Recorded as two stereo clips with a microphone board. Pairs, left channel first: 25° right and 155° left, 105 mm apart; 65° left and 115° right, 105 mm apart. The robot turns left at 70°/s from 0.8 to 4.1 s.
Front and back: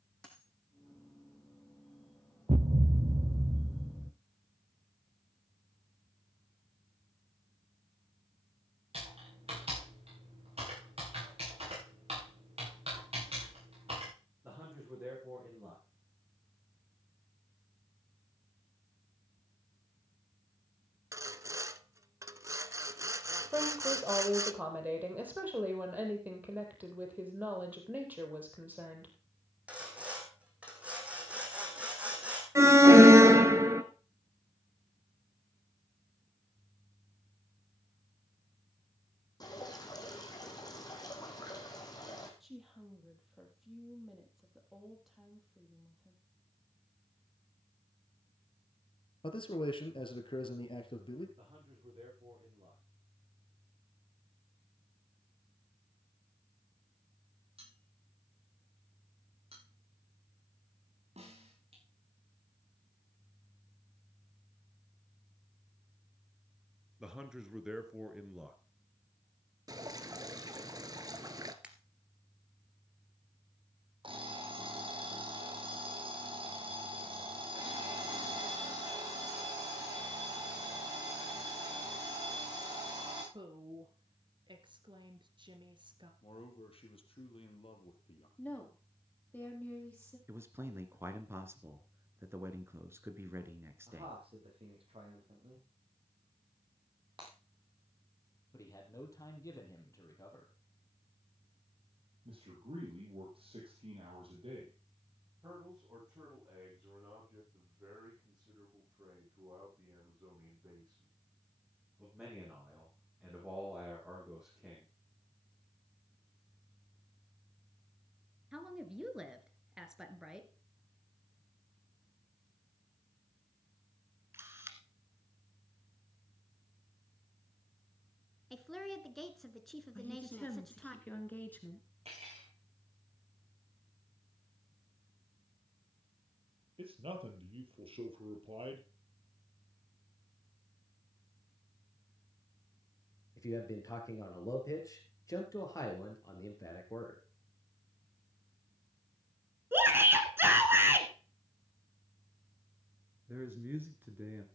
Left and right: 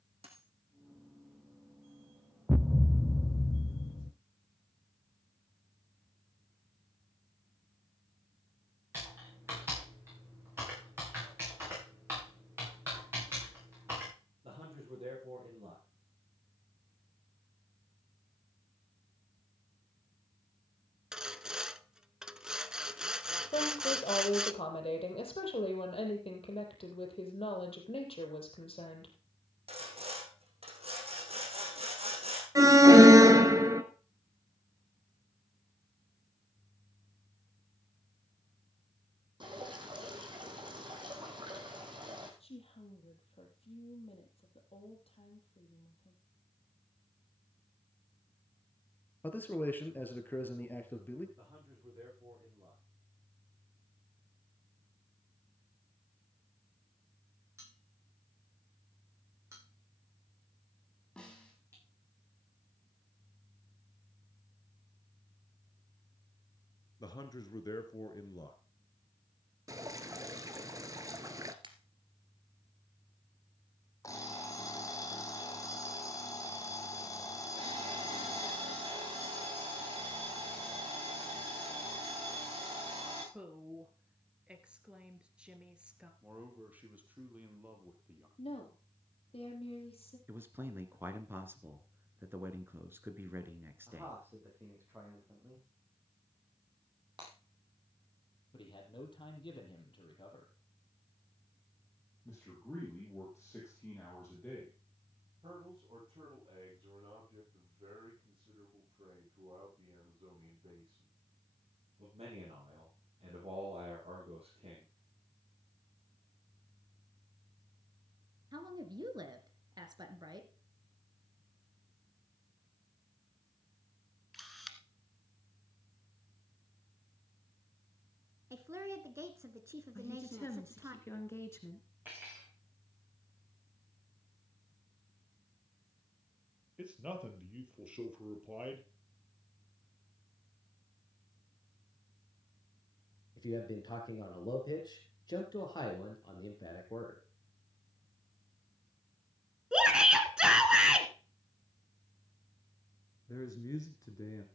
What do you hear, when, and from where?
0.2 s a dropped coin: 105° right, 3 m
2.5 s a thud: 170° left, 0.8 m; by 4.1 s 60° left, 0.8 m
8.9 s typing on a keyboard: straight behind, 7.5 m
14.4 s a man speaking: 135° right, 5.5 m
21.1 s sawing: 170° left, 0.5 m
23.5 s a woman speaking: 85° left, 3.5 m
29.7 s sawing: 125° right, 3 m
32.5 s an alarm: 150° right, 1.0 m
39.4 s dripping: 75° right, 2.5 m
42.4 s a woman speaking: 70° left, 3 m
49.2 s a man speaking: straight ahead, 2 m
51.4 s a man speaking: 170° right, 8.5 m
57.6 s a bell: 175° right, 8 m
61.2 s a snare drum: 150° left, 5.5 m
67.0 s a man speaking: 75° left, 1.4 m
69.7 s dripping: 160° right, 0.9 m
71.6 s a pop: 125° right, 1.7 m
74.0 s an alarm clock: 125° left, 1.9 m
77.5 s an alarm clock: 150° right, 7 m
83.3 s a woman speaking: 170° left, 1.9 m
86.2 s a man speaking: 40° right, 3 m
88.4 s a woman speaking: 50° left, 4 m
90.3 s a man speaking: 160° right, 1.5 m
93.9 s a man speaking: straight behind, 5 m
97.2 s breaking glass: 155° right, 5.5 m
98.5 s a man speaking: 35° left, 3.5 m
102.2 s a man speaking: 150° left, 4 m
105.4 s a man speaking: 150° right, 7 m
112.0 s a man speaking: 130° right, 5.5 m
118.5 s a woman speaking: 120° right, 1.8 m
124.3 s a camera shutter: 155° left, 1.4 m
128.5 s a woman speaking: 105° right, 1.5 m
129.9 s a woman speaking: 35° left, 1.7 m
132.1 s cutlery clinking: 175° left, 5.5 m
136.8 s a man speaking: 170° left, 2.5 m
143.4 s a man speaking: 30° left, 3 m
149.7 s a shout: straight behind, 1.5 m
153.3 s a man speaking: 100° left, 1.4 m